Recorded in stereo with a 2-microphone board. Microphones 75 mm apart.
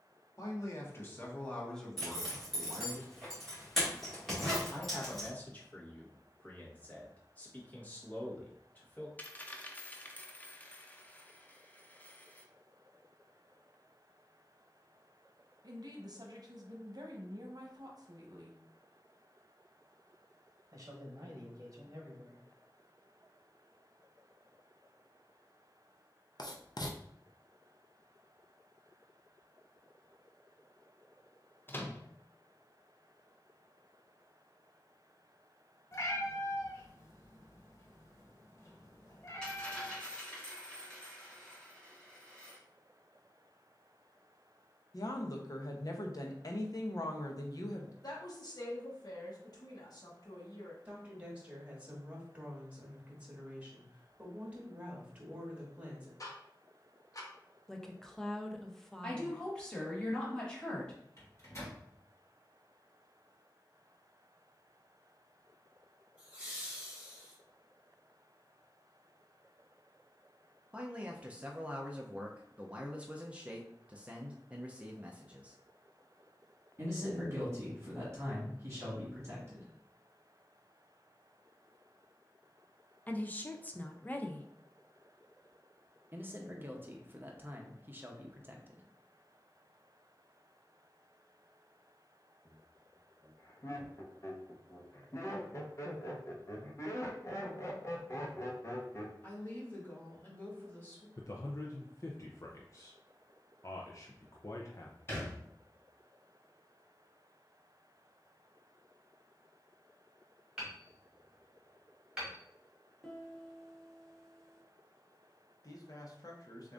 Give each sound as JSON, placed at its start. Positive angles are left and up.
{"t": 0.4, "sound": "a man speaking", "side_deg": 50, "distance_m": 1.4}
{"t": 2.0, "sound": "a zipper", "side_deg": 5, "distance_m": 2.0}
{"t": 4.7, "sound": "a man speaking", "side_deg": 20, "distance_m": 1.2}
{"t": 9.2, "sound": "a dropped coin", "side_deg": 25, "distance_m": 0.5}
{"t": 15.6, "sound": "a woman speaking", "side_deg": -60, "distance_m": 0.9}
{"t": 20.7, "sound": "a man speaking", "side_deg": -45, "distance_m": 1.0}
{"t": 26.4, "sound": "writing", "side_deg": 65, "distance_m": 0.6}
{"t": 31.7, "sound": "a microwave", "side_deg": 30, "distance_m": 0.5}
{"t": 35.9, "sound": "a cat meowing", "side_deg": 40, "distance_m": 0.9}
{"t": 39.4, "sound": "a dropped coin", "side_deg": 10, "distance_m": 2.0}
{"t": 44.9, "sound": "a woman speaking", "side_deg": 55, "distance_m": 0.8}
{"t": 48.0, "sound": "a woman speaking", "side_deg": 60, "distance_m": 1.0}
{"t": 50.9, "sound": "a woman speaking", "side_deg": -20, "distance_m": 1.5}
{"t": 56.2, "sound": "ticking", "side_deg": 50, "distance_m": 0.8}
{"t": 57.7, "sound": "a woman speaking", "side_deg": 5, "distance_m": 0.6}
{"t": 59.0, "sound": "a woman speaking", "side_deg": 10, "distance_m": 1.6}
{"t": 61.2, "sound": "a microwave", "side_deg": 40, "distance_m": 1.1}
{"t": 66.2, "sound": "laughter", "side_deg": -15, "distance_m": 1.9}
{"t": 70.7, "sound": "a man speaking", "side_deg": -20, "distance_m": 0.5}
{"t": 76.8, "sound": "a man speaking", "side_deg": -30, "distance_m": 1.7}
{"t": 83.1, "sound": "a woman speaking", "side_deg": 20, "distance_m": 0.5}
{"t": 86.1, "sound": "a man speaking", "side_deg": -30, "distance_m": 0.8}
{"t": 92.5, "sound": "laughter", "side_deg": 40, "distance_m": 0.9}
{"t": 99.2, "sound": "a woman speaking", "side_deg": 30, "distance_m": 2.0}
{"t": 101.2, "sound": "a man speaking", "side_deg": 45, "distance_m": 0.5}
{"t": 105.1, "sound": "a thud", "side_deg": 30, "distance_m": 2.5}
{"t": 110.6, "sound": "hammering", "side_deg": -10, "distance_m": 2.5}
{"t": 113.0, "sound": "a piano", "side_deg": 5, "distance_m": 1.3}
{"t": 115.6, "sound": "a man speaking", "side_deg": 50, "distance_m": 1.0}